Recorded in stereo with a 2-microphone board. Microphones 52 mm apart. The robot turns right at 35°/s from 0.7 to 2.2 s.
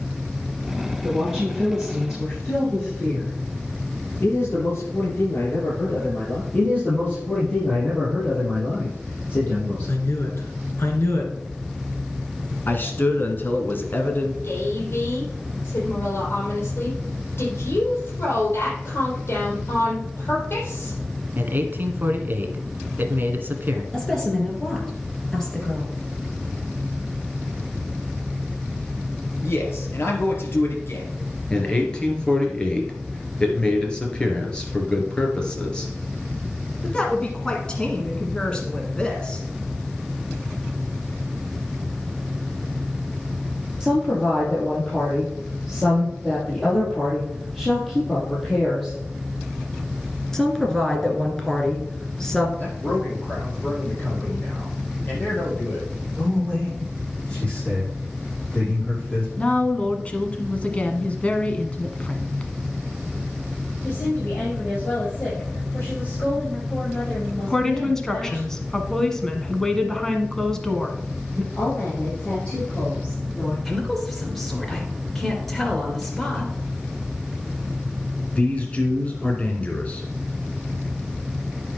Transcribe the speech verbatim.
The watching Philistines were filled with fear. It is the most sporting thing I've ever heard of in my life. It is the most sporting thing I've ever heard of in my life, said John Wilson. I knew it. I knew it. I stood until it was evident. Davy, said Marilla ominously, did you throw that conch down on purpose? In eighteen forty-eight, it made its appearance. A specimen of what? Asked the girl. Yes, and I'm going to do it again. In eighteen forty-eight, it made its appearance for good purposes. But that would be quite tame in comparison with this. Some provide that one party, some that the other party shall keep up repairs. Some provide that one party, some... That broken crowd's running the company now, and they're no good. Go away, she said, digging her fist. Now Lord Chiltern was again his very intimate friend. She seemed to be angry as well as sick, for she was scolding her poor mother in the most... According to instructions, a policeman had waited behind the closed door. All bandits had two poles. Chemicals of some sort. I can't tell on the spot. These Jews are dangerous.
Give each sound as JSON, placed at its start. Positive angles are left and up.
{"t": 1.0, "sound": "a woman speaking", "azimuth_deg": -15, "distance_m": 4.5}
{"t": 4.2, "sound": "a man speaking", "side_deg": 50, "distance_m": 3.5}
{"t": 6.5, "sound": "a man speaking", "side_deg": 30, "distance_m": 4.5}
{"t": 9.9, "sound": "a man speaking", "side_deg": 55, "distance_m": 2.5}
{"t": 12.7, "sound": "a man speaking", "side_deg": 40, "distance_m": 1.7}
{"t": 14.4, "sound": "a woman speaking", "side_deg": 50, "distance_m": 5.0}
{"t": 21.4, "sound": "a man speaking", "side_deg": -40, "distance_m": 1.3}
{"t": 23.9, "sound": "a woman speaking", "side_deg": 10, "distance_m": 3.5}
{"t": 29.4, "sound": "a man speaking", "side_deg": 50, "distance_m": 3.0}
{"t": 31.5, "sound": "a man speaking", "side_deg": 20, "distance_m": 3.0}
{"t": 36.8, "sound": "a woman speaking", "side_deg": 15, "distance_m": 1.8}
{"t": 43.8, "sound": "a woman speaking", "side_deg": 15, "distance_m": 5.0}
{"t": 50.3, "sound": "a woman speaking", "side_deg": 10, "distance_m": 2.0}
{"t": 52.6, "sound": "a man speaking", "side_deg": 35, "distance_m": 5.0}
{"t": 56.2, "sound": "a man speaking", "side_deg": 25, "distance_m": 6.5}
{"t": 59.4, "sound": "a woman speaking", "side_deg": 25, "distance_m": 1.2}
{"t": 63.8, "sound": "a woman speaking", "side_deg": 50, "distance_m": 5.5}
{"t": 67.4, "sound": "a woman speaking", "side_deg": 10, "distance_m": 1.2}
{"t": 71.5, "sound": "a woman speaking", "side_deg": 30, "distance_m": 3.5}
{"t": 73.7, "sound": "a woman speaking", "side_deg": 10, "distance_m": 2.5}
{"t": 78.3, "sound": "a man speaking", "side_deg": 25, "distance_m": 3.0}